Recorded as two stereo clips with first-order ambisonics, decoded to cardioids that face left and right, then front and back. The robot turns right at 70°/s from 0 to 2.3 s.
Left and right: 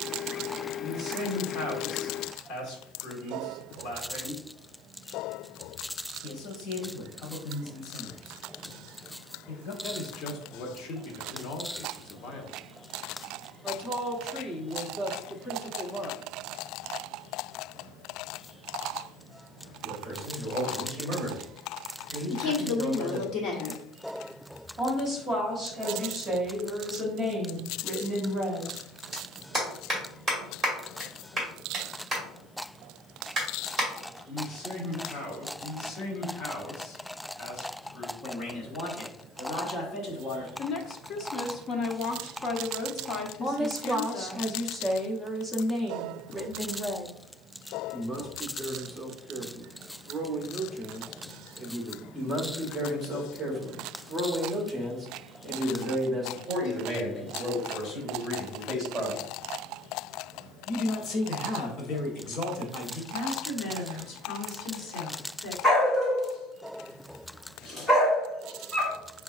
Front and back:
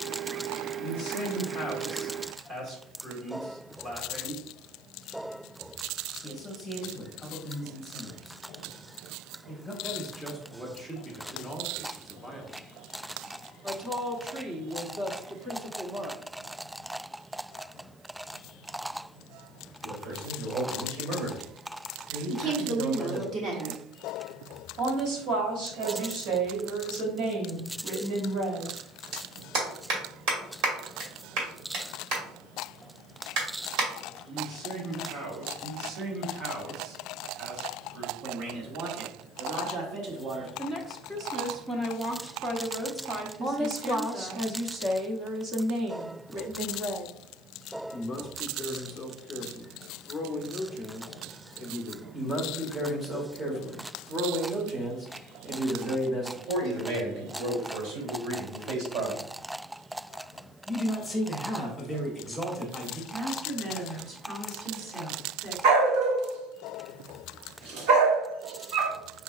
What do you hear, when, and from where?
0.8 s a man speaking: 15° left, 1.5 m; by 4.4 s 120° left, 1.5 m
6.2 s a man speaking: 75° left, 0.9 m
9.8 s a man speaking: 95° left, 0.8 m
13.6 s a woman speaking: 170° left, 0.9 m
19.8 s a man speaking: 165° right, 2.5 m
22.3 s a woman speaking: 135° left, 1.4 m
24.8 s a woman speaking: 165° right, 2.5 m
29.1 s a clap: 165° right, 2 m
34.3 s a man speaking: 175° left, 1.1 m
35.6 s a man speaking: 140° left, 1.7 m
38.2 s a man speaking: 145° left, 1.1 m
40.6 s a woman speaking: 105° left, 0.6 m
43.4 s a woman speaking: 170° left, 0.6 m
47.9 s a man speaking: 35° right, 0.6 m
52.1 s a man speaking: 140° right, 1.0 m
56.5 s a man speaking: 170° right, 2.5 m
60.7 s a man speaking: 85° left, 1.1 m
63.1 s a woman speaking: 125° left, 1.7 m
65.6 s a dog barking: 170° left, 1.4 m